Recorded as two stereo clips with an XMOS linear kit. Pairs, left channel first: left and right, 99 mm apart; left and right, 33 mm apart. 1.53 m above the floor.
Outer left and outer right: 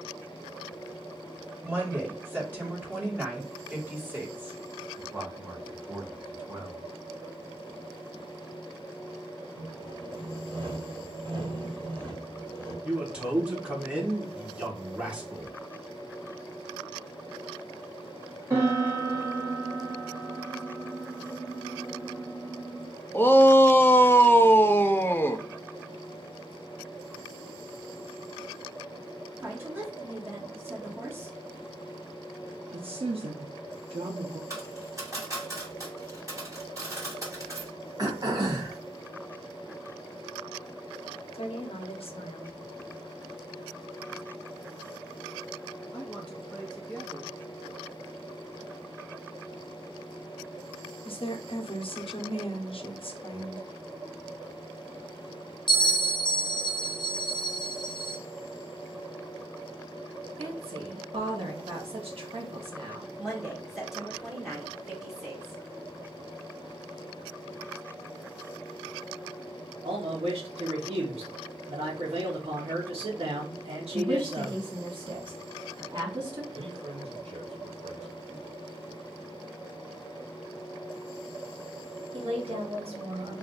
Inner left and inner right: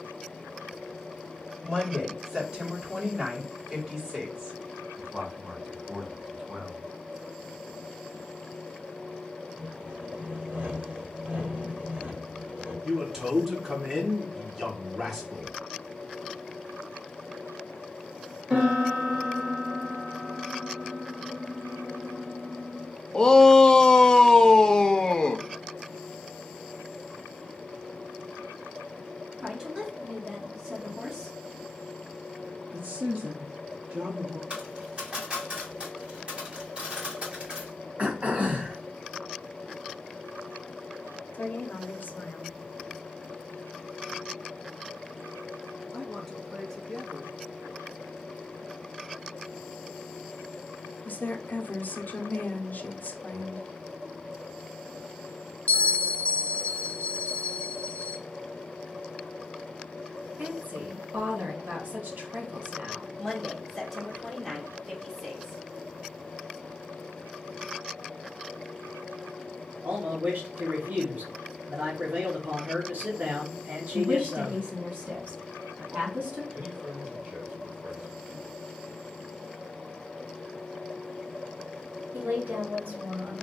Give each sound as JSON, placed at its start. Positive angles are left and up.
{"t": 1.6, "sound": "a woman speaking", "side_deg": -20, "distance_m": 2.0}
{"t": 5.0, "sound": "a man speaking", "side_deg": -15, "distance_m": 1.4}
{"t": 9.6, "sound": "sawing", "side_deg": -50, "distance_m": 1.8}
{"t": 12.8, "sound": "a man speaking", "side_deg": -10, "distance_m": 1.7}
{"t": 18.5, "sound": "a piano", "side_deg": -30, "distance_m": 2.0}
{"t": 23.1, "sound": "a shout", "side_deg": 20, "distance_m": 0.5}
{"t": 29.4, "sound": "a woman speaking", "side_deg": -25, "distance_m": 1.9}
{"t": 32.7, "sound": "a woman speaking", "side_deg": -70, "distance_m": 0.8}
{"t": 34.5, "sound": "a dropped coin", "side_deg": -35, "distance_m": 2.0}
{"t": 38.0, "sound": "throat clearing", "side_deg": -40, "distance_m": 1.3}
{"t": 41.3, "sound": "a woman speaking", "side_deg": 75, "distance_m": 0.8}
{"t": 45.9, "sound": "a man speaking", "side_deg": 5, "distance_m": 1.9}
{"t": 51.0, "sound": "a woman speaking", "side_deg": 65, "distance_m": 0.8}
{"t": 55.7, "sound": "a bell", "side_deg": 50, "distance_m": 0.8}
{"t": 60.4, "sound": "a woman speaking", "side_deg": -65, "distance_m": 1.7}
{"t": 63.2, "sound": "a woman speaking", "side_deg": -5, "distance_m": 1.5}
{"t": 69.8, "sound": "a man speaking", "side_deg": -70, "distance_m": 1.2}
{"t": 73.9, "sound": "a woman speaking", "side_deg": -55, "distance_m": 2.5}
{"t": 76.5, "sound": "a man speaking", "side_deg": -65, "distance_m": 1.5}
{"t": 82.1, "sound": "a woman speaking", "side_deg": -80, "distance_m": 1.4}